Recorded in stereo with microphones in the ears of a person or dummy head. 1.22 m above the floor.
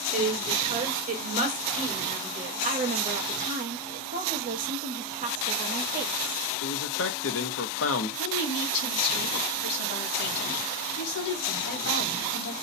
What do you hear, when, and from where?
0.1 s a woman speaking: 35° right (ahead or behind), 1.2 m
2.6 s a woman speaking: 35° right (ahead or behind), 0.7 m
6.6 s a man speaking: 60° left (ahead or behind), 0.7 m
8.2 s a woman speaking: 60° left (ahead or behind), 1.1 m